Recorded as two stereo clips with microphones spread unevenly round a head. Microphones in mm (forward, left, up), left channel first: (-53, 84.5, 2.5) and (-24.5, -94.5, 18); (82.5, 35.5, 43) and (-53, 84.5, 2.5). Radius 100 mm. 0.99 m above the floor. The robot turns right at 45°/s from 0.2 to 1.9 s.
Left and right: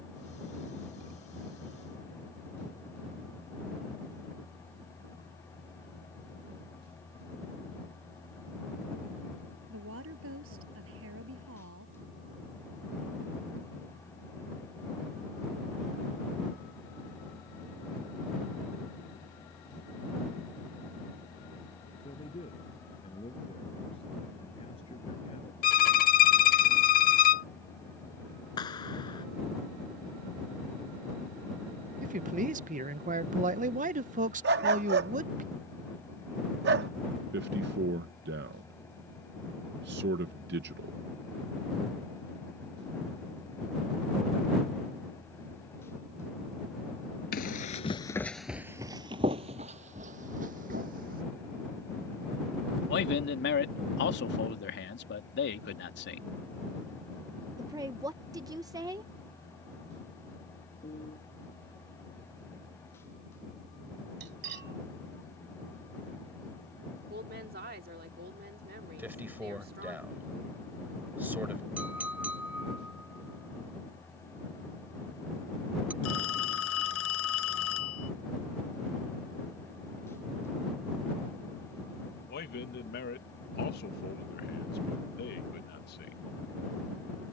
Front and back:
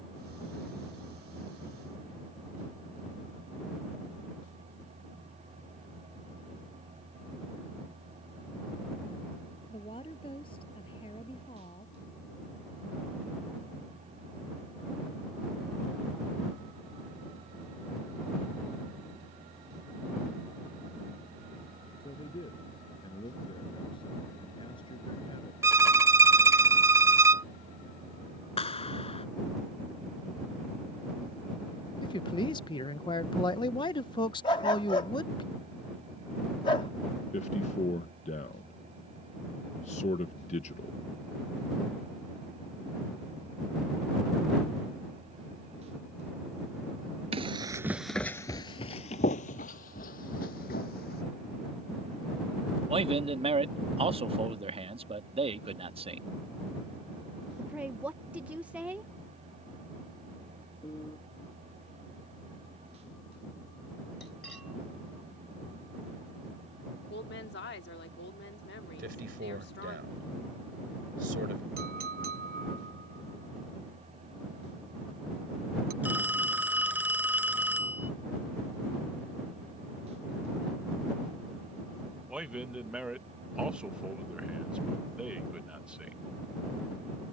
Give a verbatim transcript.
The water boast of Harrowby Hall, really good. And look for If you please, Peter inquired politely, why do folks call you Wood? fifty-four down. Sort of digital. Oyvind and Merritt also folded their hands, but they could not sing. Pray, what did you say? Old men's eyes are like old men's memories. fifty-four down. Sort of. Oyvind and Merritt also folded their hands, but they could not sing.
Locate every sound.
9.7 s a woman speaking: 85° right
22.0 s a man speaking: 35° left
25.6 s a violin: 110° left
28.6 s a clap: 25° left
32.0 s a man speaking: 85° right
34.4 s a dog barking: 70° right
37.3 s a man speaking: 75° right
47.3 s running footsteps: 110° left; by 51.2 s 35° right
52.9 s a man speaking: 115° left
57.6 s a woman speaking: 145° right
60.8 s a piano: 40° left
64.2 s cutlery clinking: 105° right
67.1 s a woman speaking: 35° right
69.0 s a man speaking: 160° right
71.8 s a clink: 165° right
76.0 s a phone ringing: 80° left
82.3 s a man speaking: 90° left